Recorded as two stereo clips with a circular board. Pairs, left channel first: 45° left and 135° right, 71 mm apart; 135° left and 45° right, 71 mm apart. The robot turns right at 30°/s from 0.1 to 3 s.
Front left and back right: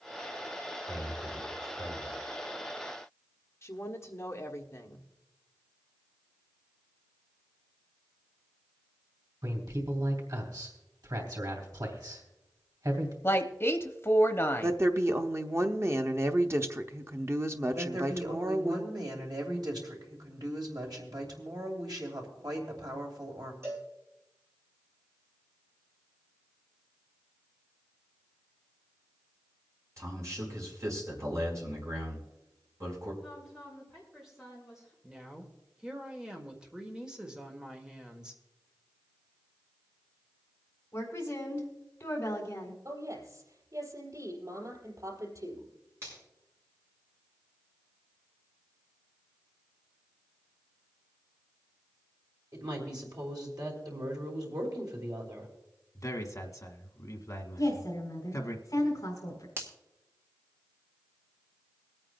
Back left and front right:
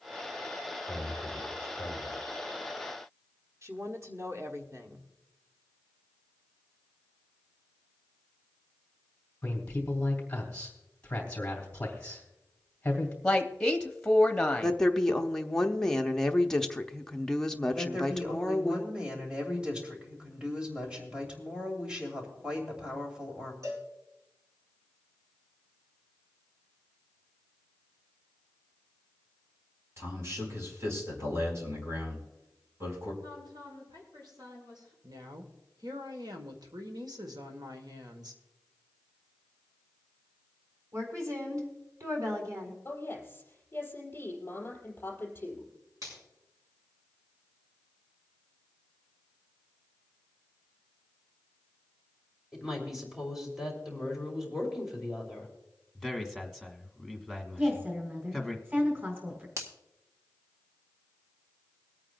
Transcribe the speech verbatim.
How could you explain that? She wanted to know everything. Between people like us, threats are out of place. Every Flight eight four nine. Let there be only one man in every district who can do as much, Let and by tomorrow one man in every district who can do as much, and by tomorrow we shall have quite a powerful army. Tom shook his fist at the lads on the ground, but of course Tom Tom the Piper's son was Now, here I am with three nieces on my hands. Work resumed. Doorbell again. Oh, yes. Yes, indeed, Mama and Papa, too. It might be supposed that the murderer was working for the other. Very sad, sire, replied Masha. Yes, said her mother. Every Santa Claus will...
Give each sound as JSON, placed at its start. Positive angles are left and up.
{"t": 0.8, "sound": "a man speaking", "azimuth_deg": -170, "distance_m": 3.5}
{"t": 3.6, "sound": "a woman speaking", "azimuth_deg": 0, "distance_m": 1.3}
{"t": 9.4, "sound": "a man speaking", "azimuth_deg": -155, "distance_m": 3.0}
{"t": 13.2, "sound": "a woman speaking", "azimuth_deg": 60, "distance_m": 0.9}
{"t": 14.6, "sound": "a woman speaking", "azimuth_deg": -150, "distance_m": 0.8}
{"t": 17.8, "sound": "a woman speaking", "azimuth_deg": -120, "distance_m": 3.0}
{"t": 23.6, "sound": "a cowbell", "azimuth_deg": -85, "distance_m": 3.5}
{"t": 30.0, "sound": "a man speaking", "azimuth_deg": -95, "distance_m": 4.5}
{"t": 33.2, "sound": "a woman speaking", "azimuth_deg": -50, "distance_m": 6.5}
{"t": 35.0, "sound": "a woman speaking", "azimuth_deg": -55, "distance_m": 1.7}
{"t": 40.9, "sound": "a woman speaking", "azimuth_deg": -10, "distance_m": 4.0}
{"t": 42.9, "sound": "a woman speaking", "azimuth_deg": -165, "distance_m": 3.5}
{"t": 46.0, "sound": "a finger snap", "azimuth_deg": -80, "distance_m": 7.0}
{"t": 52.5, "sound": "a woman speaking", "azimuth_deg": -130, "distance_m": 3.0}
{"t": 56.0, "sound": "a man speaking", "azimuth_deg": 35, "distance_m": 1.5}
{"t": 57.6, "sound": "a woman speaking", "azimuth_deg": 15, "distance_m": 4.0}
{"t": 59.6, "sound": "a finger snap", "azimuth_deg": -85, "distance_m": 1.8}